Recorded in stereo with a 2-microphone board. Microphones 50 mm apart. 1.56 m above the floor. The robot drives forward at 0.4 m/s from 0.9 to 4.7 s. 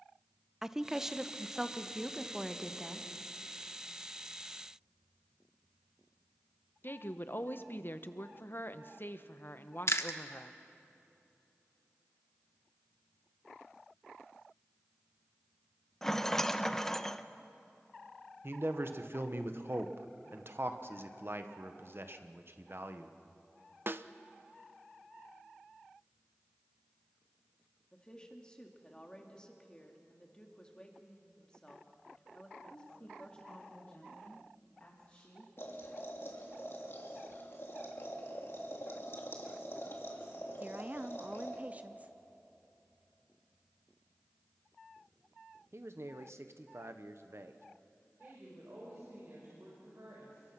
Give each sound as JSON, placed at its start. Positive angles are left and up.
{"t": 0.6, "sound": "a woman speaking", "side_deg": -10, "distance_m": 0.8}
{"t": 6.8, "sound": "a woman speaking", "side_deg": 45, "distance_m": 0.9}
{"t": 9.9, "sound": "chewing", "side_deg": 65, "distance_m": 1.1}
{"t": 16.0, "sound": "a rattle", "side_deg": 10, "distance_m": 0.7}
{"t": 18.4, "sound": "a man speaking", "side_deg": -55, "distance_m": 1.2}
{"t": 23.9, "sound": "a snare drum", "side_deg": -50, "distance_m": 0.6}
{"t": 27.9, "sound": "a woman speaking", "side_deg": 20, "distance_m": 2.5}
{"t": 32.7, "sound": "a woman speaking", "side_deg": 35, "distance_m": 3.0}
{"t": 35.6, "sound": "boiling", "side_deg": 55, "distance_m": 2.5}
{"t": 40.6, "sound": "a woman speaking", "side_deg": -30, "distance_m": 0.6}
{"t": 45.7, "sound": "a man speaking", "side_deg": -65, "distance_m": 1.1}
{"t": 48.2, "sound": "a woman speaking", "side_deg": -80, "distance_m": 5.5}